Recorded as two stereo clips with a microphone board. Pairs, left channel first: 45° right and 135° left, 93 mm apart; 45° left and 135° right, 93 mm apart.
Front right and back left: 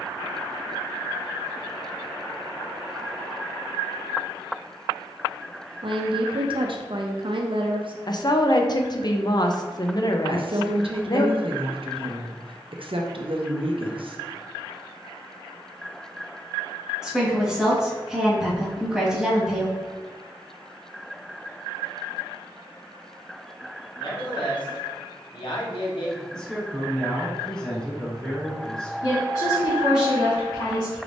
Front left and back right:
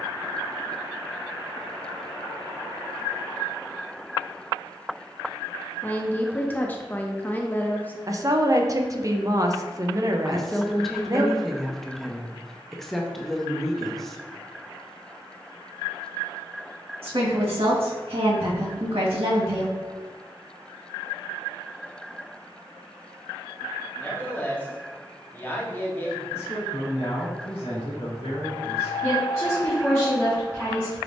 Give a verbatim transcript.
I am deeply touched by your kind letters. I saw what I took to be mosques and I minarets. still will take They were anything after him, except Lily Regas. Sprinkle with salt, cayenne pepper, and grated lemon peel. Nevertheless, the idea gave. The scarecrow now presented a very peaceful. Yet just before she left Christ,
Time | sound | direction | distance
5.8 | a woman speaking | 115° left | 0.6 m
8.1 | a woman speaking | 85° right | 0.5 m
10.3 | a woman speaking | 130° left | 0.6 m
17.0 | a woman speaking | 140° right | 1.6 m
24.0 | a man speaking | 20° right | 1.1 m
26.3 | a man speaking | 35° left | 1.5 m
29.0 | a woman speaking | 30° right | 1.7 m